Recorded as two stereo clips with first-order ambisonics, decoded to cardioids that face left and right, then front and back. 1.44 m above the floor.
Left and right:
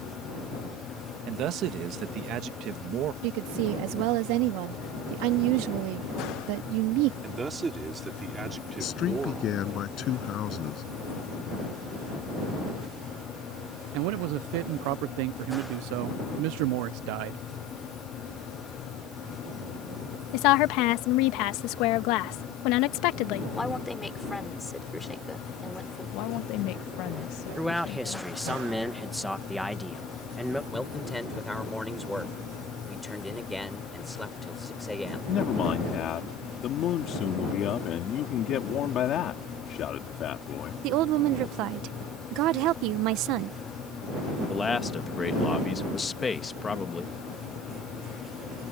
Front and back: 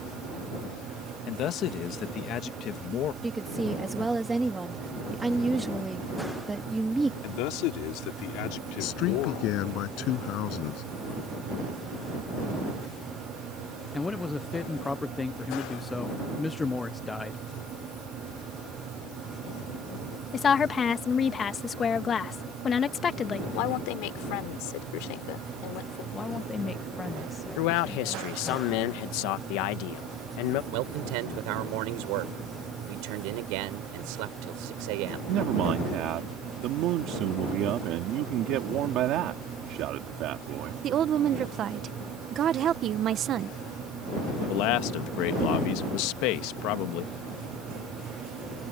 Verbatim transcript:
And thus it is that the adjective more... You could see, as well as anyone, the unusually, but unique... And thus it is that the adjective... The street more... began by two houses. And when it was a fit and proper thing for him to do so, Mister Moritz died. They saw her pass and repass the square of glass, when unexpectedly... Why won't they make friends, said Grushenka, and went for... Why won't they make friends? Throughout history, some men had sought the ideal, and well content with our morning's work. We turned in again and slept till six A M Never mind, Pat. The moon soon will be up, and you can get warm by that, shouted the fat boy. The old woman replied, God help you, my son. The last of the great lobbies was space, probably.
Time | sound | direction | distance
1.3 | a man speaking | 50° right | ?
3.2 | a woman speaking | 100° right | ?
7.2 | a man speaking | 20° right | ?
8.8 | a man speaking | 35° left | ?
13.9 | a man speaking | 80° right | ?
20.3 | a woman speaking | 65° left | ?
23.5 | a woman speaking | 10° left | ?
26.1 | a woman speaking | 70° left | ?
27.6 | a man speaking | straight ahead | ?
30.7 | a man speaking | 175° left | ?
35.3 | a man speaking | 140° left | ?
40.8 | a woman speaking | 125° right | ?
44.5 | a man speaking | 15° left | ?